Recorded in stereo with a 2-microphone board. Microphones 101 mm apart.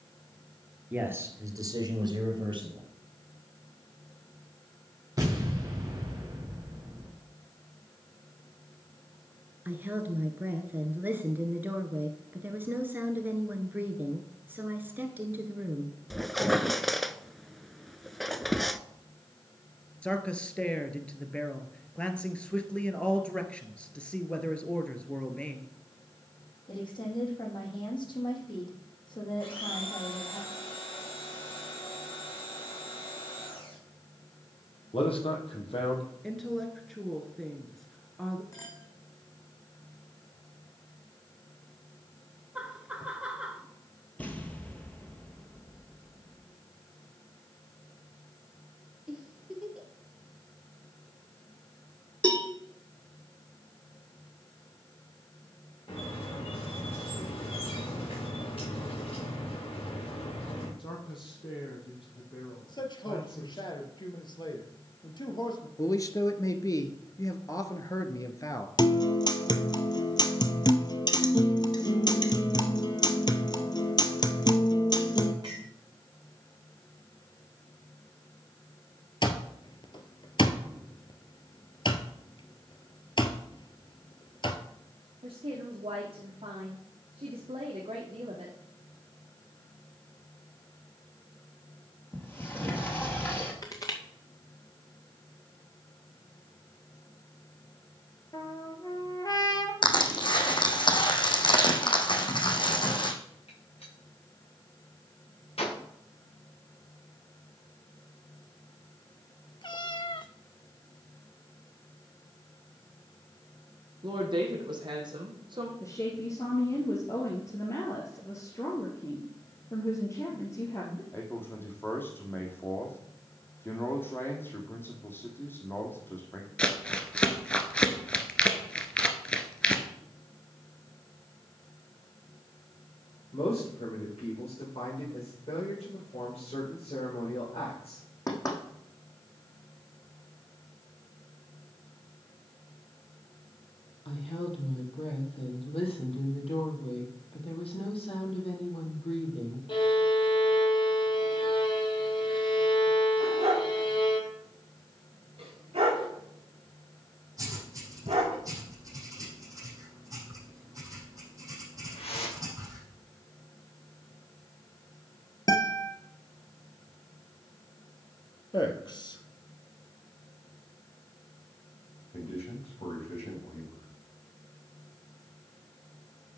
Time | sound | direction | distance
0.9 | a man speaking | 15° right (ahead or behind) | 2 m
5.2 | an explosion | 35° right (ahead or behind) | 3.5 m
9.7 | a woman speaking | 20° right (ahead or behind) | 1.5 m
16.1 | a squeak | centre (ahead or behind) | 0.6 m
20.0 | a man speaking | 10° left (ahead or behind) | 1.3 m
26.7 | a woman speaking | 50° left (ahead or behind) | 4.5 m
29.4 | a blender | 60° left (ahead or behind) | 5 m
34.9 | a man speaking | 70° left (ahead or behind) | 3.5 m
36.2 | a woman speaking | centre (ahead or behind) | 1.7 m
38.5 | a clink | 30° left (ahead or behind) | 4 m
42.5 | laughter | 10° right (ahead or behind) | 1.2 m
44.2 | an explosion | 15° left (ahead or behind) | 1.8 m
49.1 | a giggle | 5° right (ahead or behind) | 2.5 m
52.2 | a cowbell | 10° left (ahead or behind) | 1.4 m
55.9 | a squeak | 60° left (ahead or behind) | 5.5 m
60.8 | a man speaking | 55° left (ahead or behind) | 3 m
62.6 | a man speaking | 50° left (ahead or behind) | 2 m
65.8 | a man speaking | 35° left (ahead or behind) | 1.3 m
68.8 | a guitar | 45° left (ahead or behind) | 1.0 m
75.4 | a clink | 40° right (ahead or behind) | 5 m
79.2 | an alarm clock | 50° left (ahead or behind) | 1.3 m
85.2 | a woman speaking | 65° right (ahead or behind) | 4 m
92.1 | a sliding door | 20° left (ahead or behind) | 2.5 m
93.6 | crushing | 40° left (ahead or behind) | 2 m
98.3 | a trumpet | 40° left (ahead or behind) | 1.5 m
99.8 | crushing | 50° left (ahead or behind) | 1.6 m
103.5 | a gunshot | 70° left (ahead or behind) | 7 m
109.6 | a cat meowing | 50° left (ahead or behind) | 0.7 m
114.0 | a woman speaking | 50° right (ahead or behind) | 3.5 m
115.8 | a woman speaking | 30° left (ahead or behind) | 2.5 m
121.1 | a man speaking | 20° left (ahead or behind) | 3 m
126.6 | crumpling | 10° left (ahead or behind) | 1.4 m
133.3 | a man speaking | 75° left (ahead or behind) | 7 m
138.3 | knocking | 35° left (ahead or behind) | 3 m
144.1 | a woman speaking | 70° left (ahead or behind) | 4 m
149.7 | a violin | 55° left (ahead or behind) | 1.8 m
153.2 | a dog barking | 65° right (ahead or behind) | 5 m
157.4 | writing | 35° right (ahead or behind) | 4 m
161.9 | a whoosh | 75° left (ahead or behind) | 3.5 m
165.5 | a guitar | 40° left (ahead or behind) | 1.6 m
168.5 | a man speaking | 45° left (ahead or behind) | 2.5 m
172.1 | a man speaking | 75° left (ahead or behind) | 6 m